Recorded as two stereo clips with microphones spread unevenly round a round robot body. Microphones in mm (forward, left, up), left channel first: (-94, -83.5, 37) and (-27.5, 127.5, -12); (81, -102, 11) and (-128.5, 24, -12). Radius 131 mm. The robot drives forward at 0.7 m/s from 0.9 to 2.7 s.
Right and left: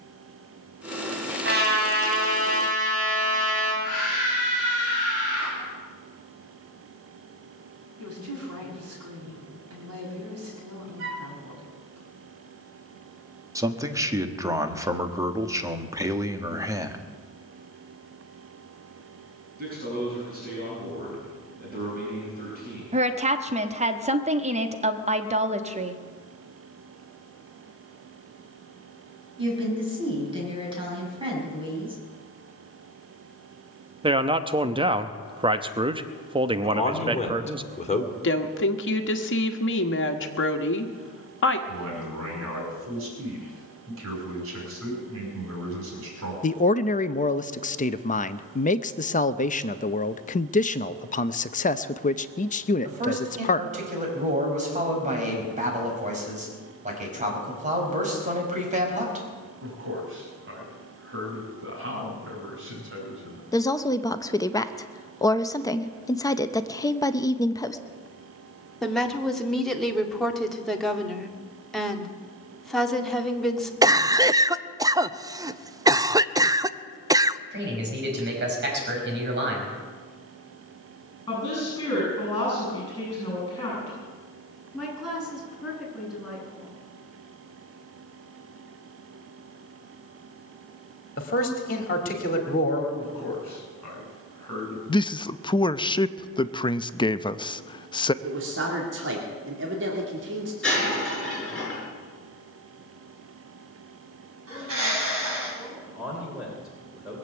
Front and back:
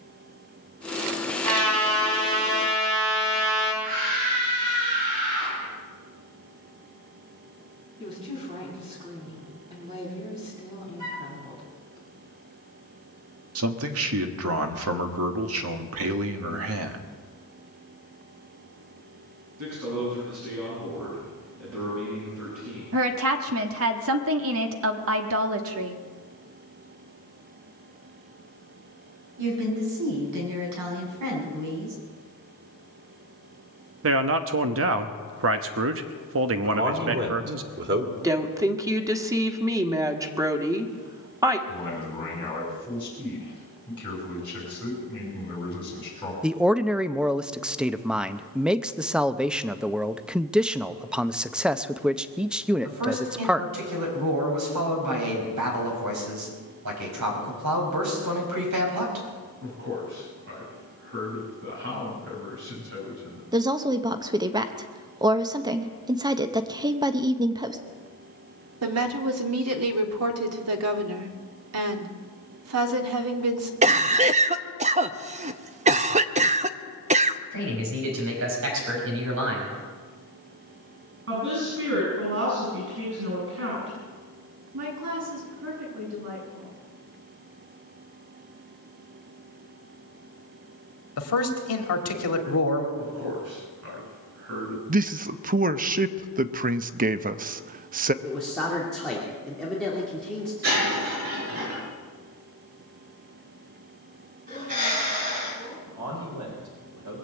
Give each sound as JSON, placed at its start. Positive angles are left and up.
{"t": 1.4, "sound": "a trumpet", "azimuth_deg": 115, "distance_m": 4.0}
{"t": 3.8, "sound": "a scream", "azimuth_deg": 165, "distance_m": 8.0}
{"t": 8.0, "sound": "a woman speaking", "azimuth_deg": 75, "distance_m": 5.5}
{"t": 11.0, "sound": "a flute", "azimuth_deg": 45, "distance_m": 3.0}
{"t": 13.6, "sound": "a man speaking", "azimuth_deg": 140, "distance_m": 1.4}
{"t": 19.6, "sound": "a man speaking", "azimuth_deg": 120, "distance_m": 6.5}
{"t": 22.9, "sound": "a woman speaking", "azimuth_deg": 125, "distance_m": 1.3}
{"t": 29.4, "sound": "a woman speaking", "azimuth_deg": 140, "distance_m": 6.0}
{"t": 34.0, "sound": "a man speaking", "azimuth_deg": 130, "distance_m": 0.8}
{"t": 36.6, "sound": "a man speaking", "azimuth_deg": -170, "distance_m": 2.5}
{"t": 38.2, "sound": "a woman speaking", "azimuth_deg": -140, "distance_m": 1.5}
{"t": 41.7, "sound": "a man speaking", "azimuth_deg": 55, "distance_m": 5.0}
{"t": 46.4, "sound": "a man speaking", "azimuth_deg": -140, "distance_m": 0.5}
{"t": 52.8, "sound": "a man speaking", "azimuth_deg": 125, "distance_m": 5.0}
{"t": 59.6, "sound": "a man speaking", "azimuth_deg": 100, "distance_m": 5.0}
{"t": 63.5, "sound": "a woman speaking", "azimuth_deg": 170, "distance_m": 0.7}
{"t": 68.8, "sound": "a woman speaking", "azimuth_deg": 160, "distance_m": 1.7}
{"t": 73.8, "sound": "a cough", "azimuth_deg": 120, "distance_m": 0.5}
{"t": 77.5, "sound": "a man speaking", "azimuth_deg": 105, "distance_m": 5.0}
{"t": 81.3, "sound": "a woman speaking", "azimuth_deg": 180, "distance_m": 8.0}
{"t": 84.7, "sound": "a woman speaking", "azimuth_deg": 160, "distance_m": 8.0}
{"t": 91.2, "sound": "a man speaking", "azimuth_deg": -45, "distance_m": 2.0}
{"t": 93.0, "sound": "a man speaking", "azimuth_deg": 175, "distance_m": 10.0}
{"t": 94.9, "sound": "a man speaking", "azimuth_deg": 180, "distance_m": 0.6}
{"t": 98.2, "sound": "a man speaking", "azimuth_deg": 60, "distance_m": 2.5}
{"t": 100.6, "sound": "breaking glass", "azimuth_deg": 170, "distance_m": 8.0}
{"t": 104.5, "sound": "a bird", "azimuth_deg": 90, "distance_m": 6.0}
{"t": 105.9, "sound": "a man speaking", "azimuth_deg": 155, "distance_m": 3.5}